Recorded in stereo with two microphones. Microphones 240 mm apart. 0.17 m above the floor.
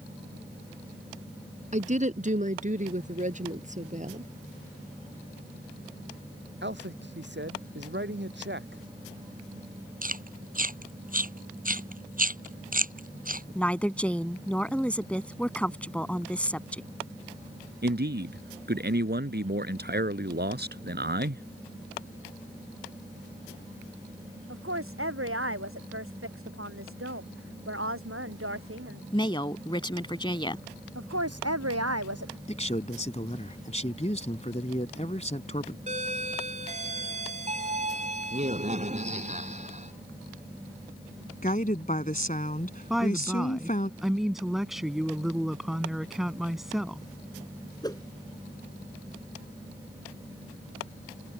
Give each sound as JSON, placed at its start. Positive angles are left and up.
{"t": 1.7, "sound": "a woman speaking", "side_deg": -30}
{"t": 6.6, "sound": "a man speaking", "side_deg": -45}
{"t": 10.0, "sound": "chewing", "side_deg": -35}
{"t": 13.6, "sound": "a woman speaking", "side_deg": 5}
{"t": 17.8, "sound": "a man speaking", "side_deg": -45}
{"t": 24.5, "sound": "a woman speaking", "side_deg": -60}
{"t": 29.1, "sound": "a woman speaking", "side_deg": 20}
{"t": 30.9, "sound": "a woman speaking", "side_deg": -80}
{"t": 32.5, "sound": "a man speaking", "side_deg": 25}
{"t": 35.9, "sound": "a doorbell", "side_deg": -30}
{"t": 41.4, "sound": "a woman speaking", "side_deg": 35}
{"t": 42.9, "sound": "a woman speaking", "side_deg": 0}
{"t": 47.8, "sound": "a whoosh", "side_deg": 15}